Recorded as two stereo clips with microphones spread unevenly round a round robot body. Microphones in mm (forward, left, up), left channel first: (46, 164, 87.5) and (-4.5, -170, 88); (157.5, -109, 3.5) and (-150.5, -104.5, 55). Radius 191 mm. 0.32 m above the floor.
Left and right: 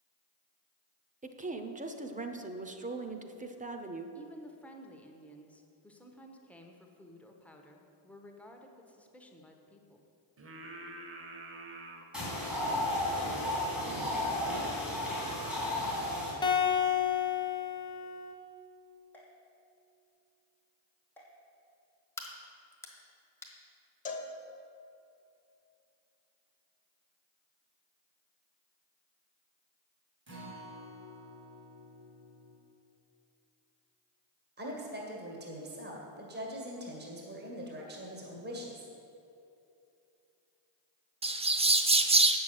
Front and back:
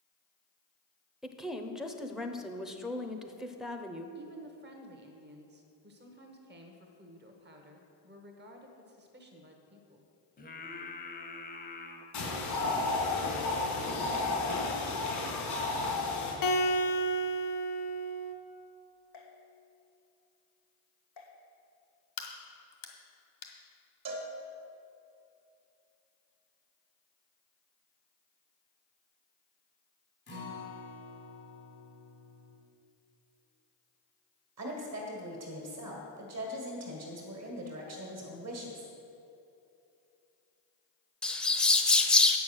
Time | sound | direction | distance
1.2 | a woman speaking | 70° right | 0.9 m
4.2 | a woman speaking | 160° left | 1.1 m
10.4 | singing | 55° right | 1.3 m
12.1 | a bird | 10° right | 3.5 m
16.4 | a guitar | 5° left | 1.2 m
19.1 | a pop | 5° right | 2.5 m
22.2 | a crack | straight ahead | 1.6 m
24.1 | a cowbell | 140° left | 1.2 m
30.3 | a guitar | 50° right | 3 m
34.6 | a woman speaking | 150° right | 1.8 m
41.2 | a bird | 55° right | 0.8 m